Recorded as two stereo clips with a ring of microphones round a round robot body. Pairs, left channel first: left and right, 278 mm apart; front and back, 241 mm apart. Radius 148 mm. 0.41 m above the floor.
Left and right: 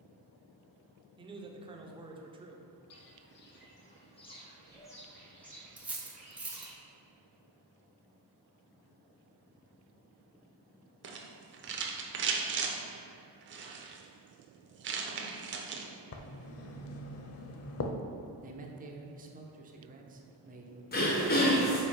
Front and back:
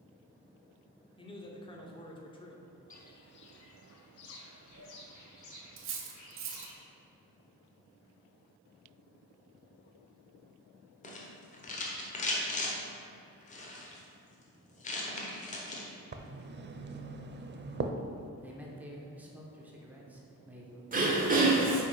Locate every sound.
1.2 s a man speaking: 40° right, 0.8 m
2.9 s footsteps: 55° left, 0.8 m; by 6.8 s 5° right, 2.5 m
5.8 s cutlery clinking: 175° right, 0.9 m
11.0 s a rattle: 55° right, 0.9 m
16.1 s writing: 130° left, 0.6 m
18.4 s a man speaking: 105° right, 0.9 m
20.9 s throat clearing: 135° left, 1.2 m